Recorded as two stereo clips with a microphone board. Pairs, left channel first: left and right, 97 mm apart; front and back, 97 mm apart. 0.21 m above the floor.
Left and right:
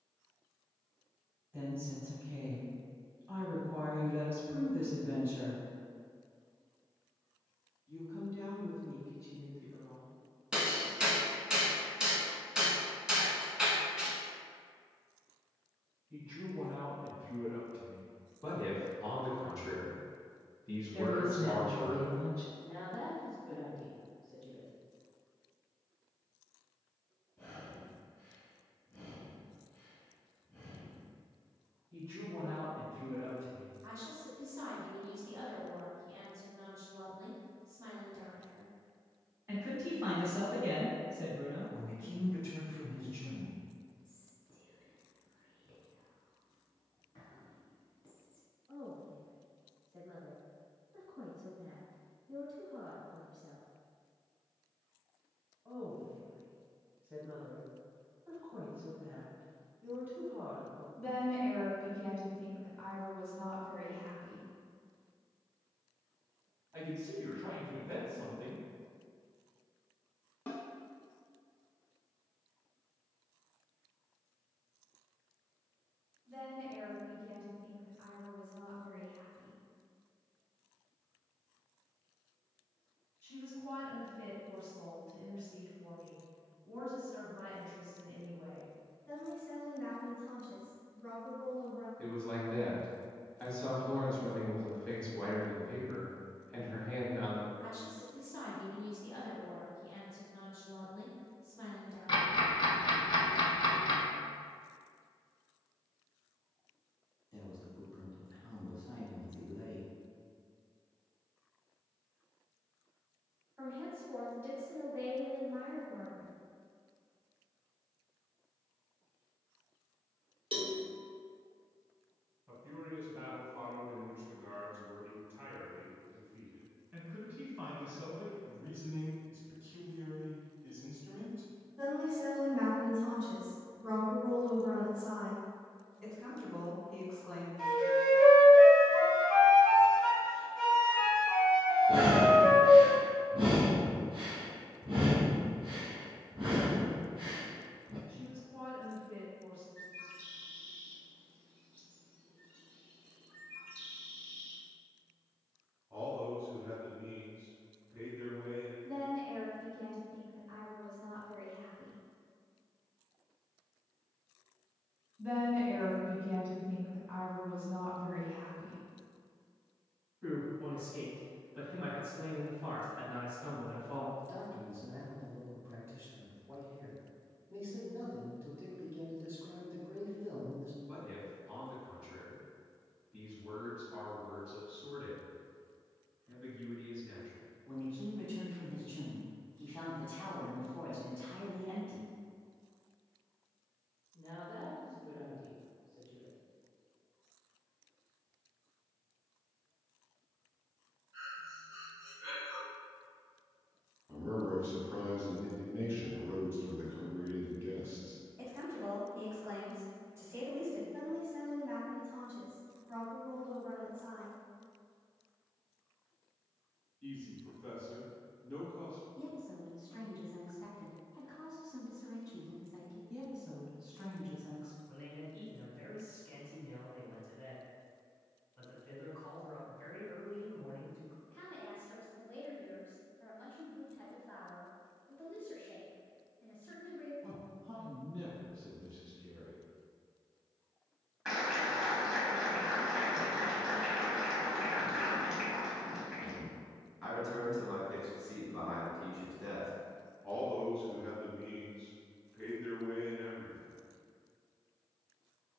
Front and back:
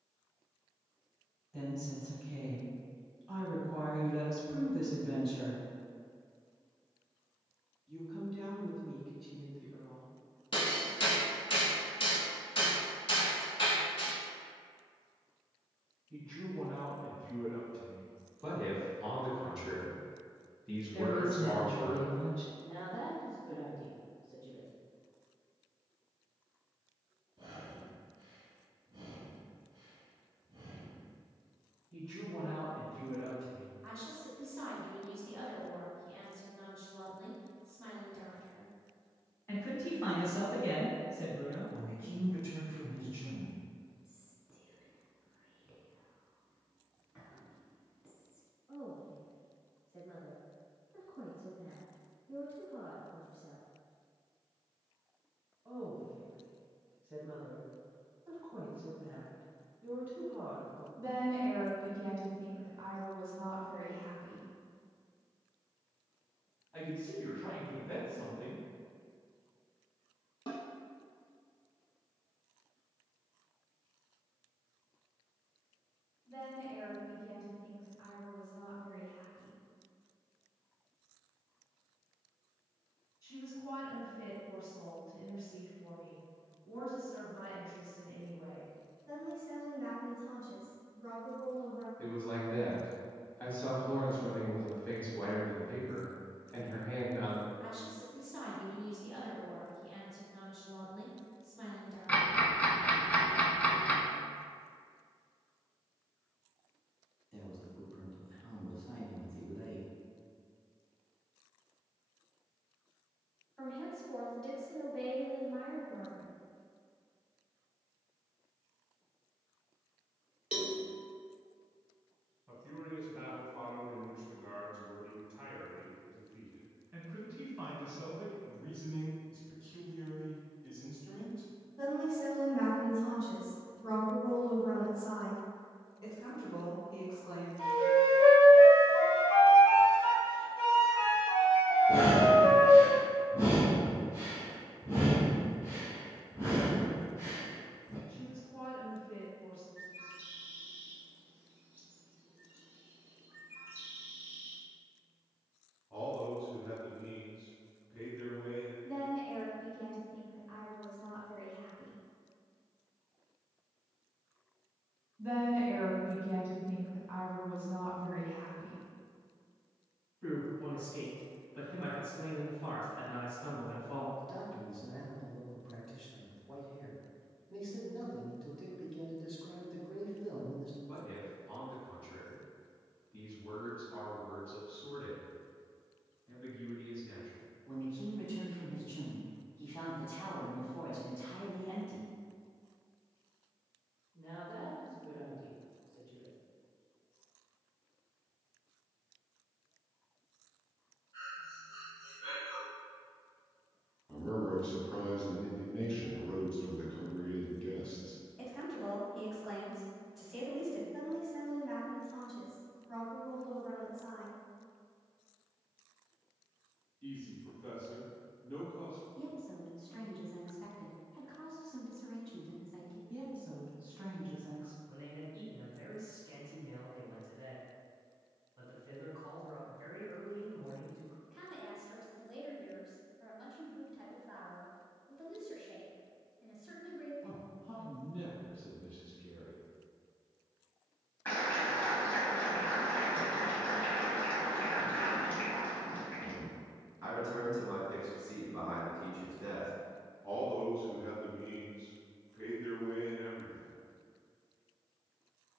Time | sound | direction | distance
1.5 | a woman speaking | 90° right | 1.5 m
7.9 | a woman speaking | 90° left | 1.1 m
10.5 | hammering | 10° right | 0.6 m
16.1 | a man speaking | 60° right | 1.4 m
18.4 | a man speaking | 100° left | 1.7 m
20.9 | a woman speaking | 70° right | 1.7 m
22.6 | a woman speaking | 5° left | 1.0 m
27.4 | breathing | 155° left | 1.1 m
31.9 | a man speaking | 85° right | 1.2 m
33.8 | a woman speaking | 80° right | 1.2 m
39.5 | a man speaking | 45° right | 1.7 m
41.7 | a man speaking | 140° left | 1.8 m
44.0 | whispering | 100° left | 1.6 m
48.7 | a woman speaking | 60° right | 1.8 m
55.6 | a woman speaking | 130° right | 1.1 m
61.0 | a woman speaking | 150° left | 1.3 m
66.7 | a man speaking | 60° right | 1.3 m
70.5 | a snare drum | 20° left | 0.6 m
76.3 | a woman speaking | 20° right | 2.0 m
83.2 | a woman speaking | 35° right | 2.0 m
89.1 | a woman speaking | 145° left | 2.0 m
92.0 | a man speaking | 30° left | 1.0 m
97.6 | a woman speaking | 100° left | 1.5 m
102.1 | ticking | 75° left | 0.5 m
107.3 | a man speaking | 80° left | 1.4 m
113.6 | a woman speaking | 80° right | 1.2 m
120.5 | a cowbell | 100° right | 0.7 m
122.5 | a man speaking | 115° right | 1.4 m
126.9 | a man speaking | 140° right | 1.3 m
128.4 | a man speaking | 65° right | 1.7 m
131.8 | a woman speaking | 20° right | 1.7 m
136.0 | a woman speaking | 10° left | 1.3 m
137.6 | a flute | straight ahead | 1.2 m
141.9 | breathing | 60° right | 1.2 m
148.1 | a woman speaking | 50° right | 1.2 m
149.8 | a bird | 150° left | 0.6 m
155.9 | a man speaking | 85° right | 1.2 m
158.8 | a woman speaking | 75° right | 1.8 m
165.2 | a woman speaking | 140° right | 1.3 m
170.2 | a man speaking | 45° right | 1.5 m
174.2 | a man speaking | 85° right | 1.0 m
180.9 | a man speaking | 25° right | 1.3 m
187.7 | a man speaking | 35° left | 1.3 m
194.1 | a woman speaking | 65° left | 1.3 m
201.1 | breathing | 35° right | 2.0 m
204.1 | a man speaking | 65° right | 1.0 m
208.4 | a woman speaking | 95° right | 1.1 m
210.9 | a woman speaking | 85° right | 1.1 m
217.0 | a man speaking | 35° left | 1.0 m
219.2 | a woman speaking | 80° left | 1.4 m
223.1 | a woman speaking | 155° right | 1.0 m
224.9 | a man speaking | 145° left | 1.4 m
231.3 | a woman speaking | 100° left | 0.9 m
237.2 | a man speaking | 65° right | 1.8 m
241.2 | a clap | 15° right | 0.9 m
247.0 | a man speaking | 170° left | 1.7 m
250.2 | a man speaking | 20° left | 1.2 m